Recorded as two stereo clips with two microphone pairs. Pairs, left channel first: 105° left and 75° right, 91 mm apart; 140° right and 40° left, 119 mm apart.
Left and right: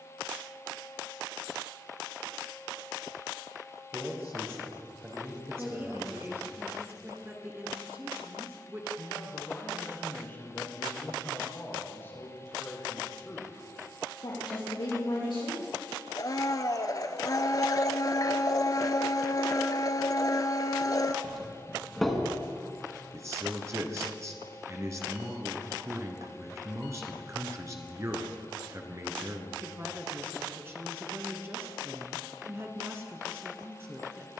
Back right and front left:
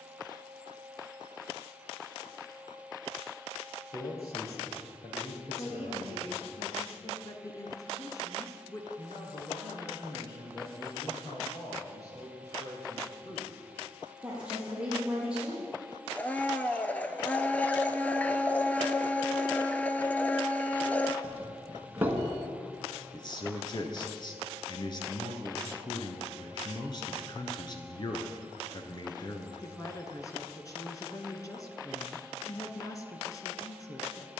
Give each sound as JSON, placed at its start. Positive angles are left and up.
{"t": 3.9, "sound": "a man speaking", "azimuth_deg": -135, "distance_m": 3.5}
{"t": 5.5, "sound": "a woman speaking", "azimuth_deg": -140, "distance_m": 3.0}
{"t": 7.2, "sound": "a woman speaking", "azimuth_deg": -120, "distance_m": 1.7}
{"t": 9.0, "sound": "a man speaking", "azimuth_deg": 165, "distance_m": 4.0}
{"t": 14.2, "sound": "a woman speaking", "azimuth_deg": 120, "distance_m": 4.5}
{"t": 16.1, "sound": "a blender", "azimuth_deg": 140, "distance_m": 0.6}
{"t": 21.2, "sound": "a doorbell", "azimuth_deg": 15, "distance_m": 1.5}
{"t": 23.1, "sound": "a man speaking", "azimuth_deg": -110, "distance_m": 1.6}
{"t": 29.6, "sound": "a woman speaking", "azimuth_deg": -110, "distance_m": 1.3}